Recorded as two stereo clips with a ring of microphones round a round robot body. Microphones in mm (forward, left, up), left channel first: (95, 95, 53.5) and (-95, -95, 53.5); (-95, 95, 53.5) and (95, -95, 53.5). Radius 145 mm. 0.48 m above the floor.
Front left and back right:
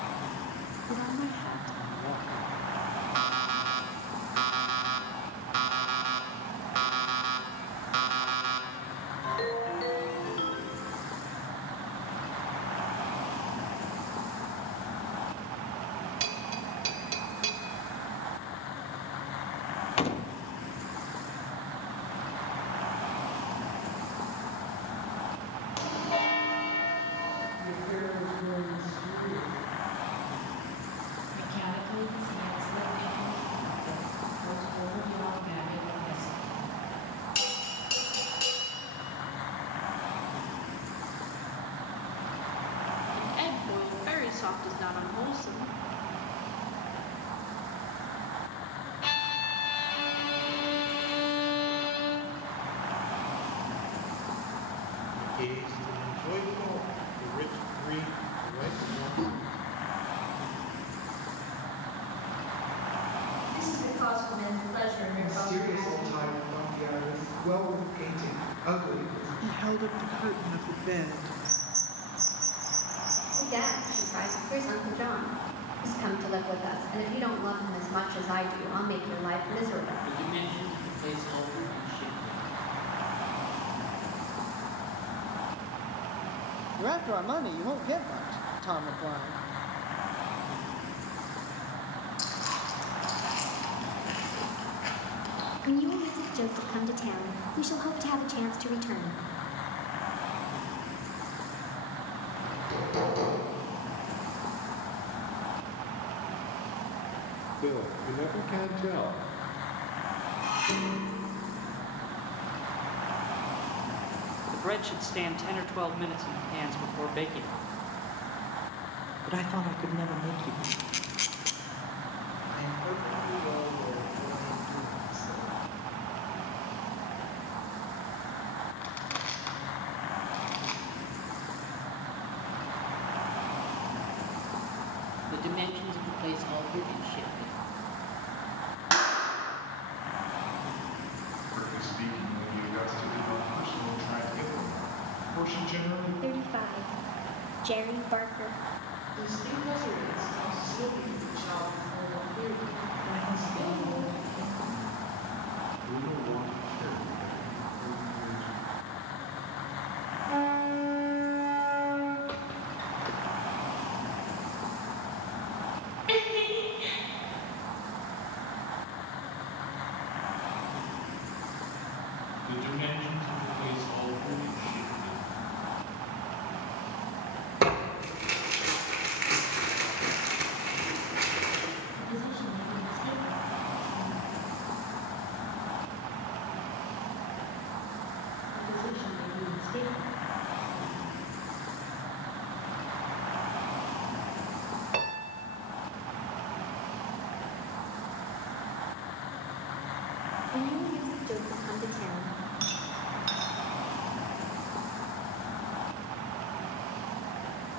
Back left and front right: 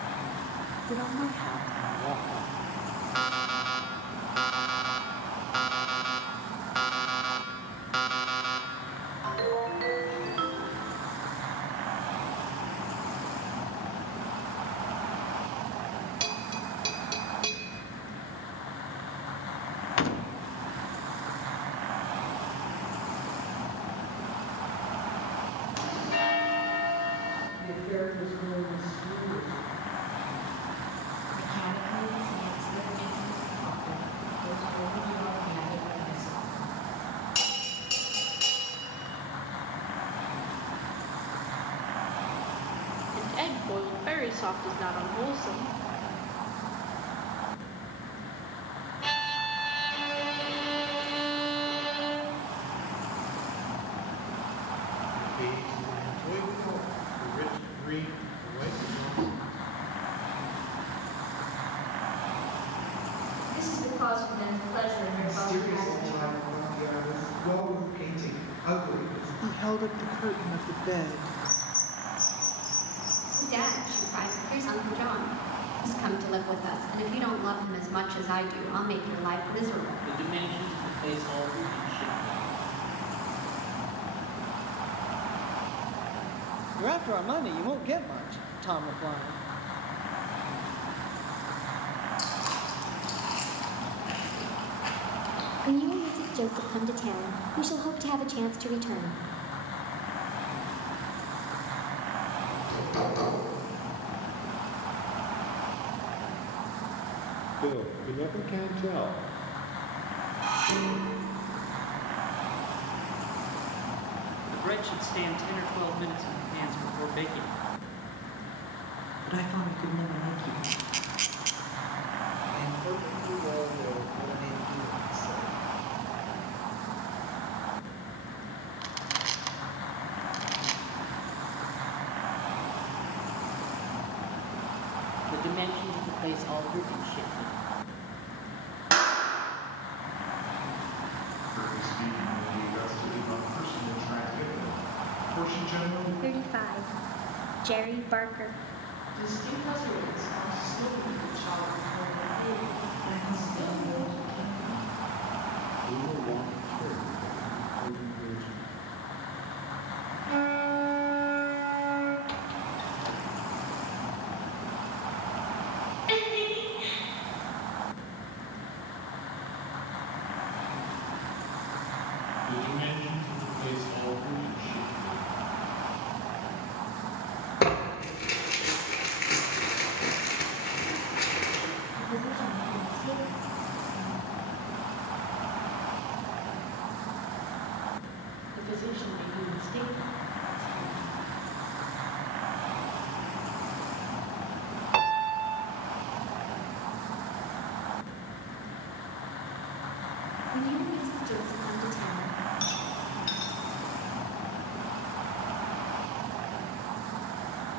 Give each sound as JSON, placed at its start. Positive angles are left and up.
{"t": 0.9, "sound": "a woman speaking", "azimuth_deg": 55, "distance_m": 1.1}
{"t": 3.1, "sound": "an alarm clock", "azimuth_deg": -135, "distance_m": 1.1}
{"t": 9.2, "sound": "a ringtone", "azimuth_deg": -25, "distance_m": 2.5}
{"t": 16.2, "sound": "a bell", "azimuth_deg": -115, "distance_m": 0.8}
{"t": 20.0, "sound": "a door slam", "azimuth_deg": 110, "distance_m": 0.6}
{"t": 25.8, "sound": "a bell", "azimuth_deg": 110, "distance_m": 2.0}
{"t": 27.6, "sound": "a woman speaking", "azimuth_deg": 155, "distance_m": 5.0}
{"t": 31.3, "sound": "a woman speaking", "azimuth_deg": 105, "distance_m": 4.5}
{"t": 37.4, "sound": "a bell", "azimuth_deg": 105, "distance_m": 7.0}
{"t": 43.1, "sound": "a woman speaking", "azimuth_deg": 40, "distance_m": 1.4}
{"t": 49.0, "sound": "a violin", "azimuth_deg": 45, "distance_m": 0.7}
{"t": 55.1, "sound": "a man speaking", "azimuth_deg": 95, "distance_m": 1.9}
{"t": 58.6, "sound": "a drawer", "azimuth_deg": -90, "distance_m": 5.0}
{"t": 63.5, "sound": "a woman speaking", "azimuth_deg": 175, "distance_m": 4.0}
{"t": 65.2, "sound": "a woman speaking", "azimuth_deg": 175, "distance_m": 2.5}
{"t": 69.4, "sound": "a woman speaking", "azimuth_deg": -155, "distance_m": 0.9}
{"t": 71.5, "sound": "a bird", "azimuth_deg": 170, "distance_m": 0.9}
{"t": 73.4, "sound": "a woman speaking", "azimuth_deg": -55, "distance_m": 3.0}
{"t": 80.0, "sound": "a man speaking", "azimuth_deg": 15, "distance_m": 2.0}
{"t": 86.8, "sound": "a man speaking", "azimuth_deg": -80, "distance_m": 0.8}
{"t": 92.2, "sound": "chewing", "azimuth_deg": 95, "distance_m": 1.6}
{"t": 95.7, "sound": "a woman speaking", "azimuth_deg": 20, "distance_m": 1.2}
{"t": 102.4, "sound": "hammering", "azimuth_deg": 155, "distance_m": 4.5}
{"t": 107.6, "sound": "a man speaking", "azimuth_deg": 80, "distance_m": 1.2}
{"t": 110.4, "sound": "dishes clattering", "azimuth_deg": -15, "distance_m": 2.5}
{"t": 114.5, "sound": "a man speaking", "azimuth_deg": 135, "distance_m": 1.3}
{"t": 119.3, "sound": "a man speaking", "azimuth_deg": 130, "distance_m": 1.4}
{"t": 120.6, "sound": "a camera shutter", "azimuth_deg": 5, "distance_m": 0.6}
{"t": 122.5, "sound": "a woman speaking", "azimuth_deg": 10, "distance_m": 2.0}
{"t": 128.8, "sound": "crushing", "azimuth_deg": -40, "distance_m": 0.8}
{"t": 135.3, "sound": "a man speaking", "azimuth_deg": -120, "distance_m": 1.2}
{"t": 138.9, "sound": "a clap", "azimuth_deg": -105, "distance_m": 3.0}
{"t": 141.6, "sound": "a man speaking", "azimuth_deg": 95, "distance_m": 3.0}
{"t": 146.2, "sound": "a woman speaking", "azimuth_deg": -80, "distance_m": 1.0}
{"t": 149.1, "sound": "a woman speaking", "azimuth_deg": 140, "distance_m": 6.0}
{"t": 153.0, "sound": "a man speaking", "azimuth_deg": -30, "distance_m": 2.5}
{"t": 155.8, "sound": "a man speaking", "azimuth_deg": -170, "distance_m": 2.5}
{"t": 160.3, "sound": "a flute", "azimuth_deg": -60, "distance_m": 1.5}
{"t": 162.3, "sound": "a squeak", "azimuth_deg": 130, "distance_m": 1.1}
{"t": 166.1, "sound": "a giggle", "azimuth_deg": 140, "distance_m": 5.5}
{"t": 172.5, "sound": "a man speaking", "azimuth_deg": 95, "distance_m": 3.0}
{"t": 177.6, "sound": "tearing paper", "azimuth_deg": 180, "distance_m": 2.0}
{"t": 182.0, "sound": "a woman speaking", "azimuth_deg": 80, "distance_m": 4.0}
{"t": 188.5, "sound": "a woman speaking", "azimuth_deg": -35, "distance_m": 3.5}
{"t": 194.9, "sound": "a piano", "azimuth_deg": -70, "distance_m": 0.6}
{"t": 200.5, "sound": "a woman speaking", "azimuth_deg": 140, "distance_m": 1.7}
{"t": 202.6, "sound": "a rattle", "azimuth_deg": 180, "distance_m": 1.3}